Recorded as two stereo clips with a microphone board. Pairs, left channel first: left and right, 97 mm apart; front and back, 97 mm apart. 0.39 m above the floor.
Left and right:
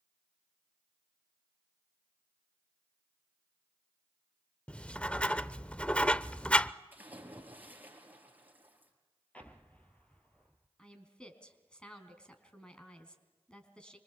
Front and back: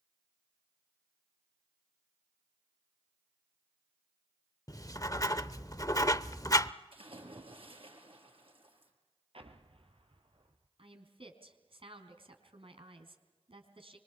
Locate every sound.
4.7 s writing: 20° left, 0.6 m
6.9 s a splash: 160° right, 5 m
9.3 s an explosion: 165° left, 2.0 m
10.8 s a woman speaking: 170° left, 4 m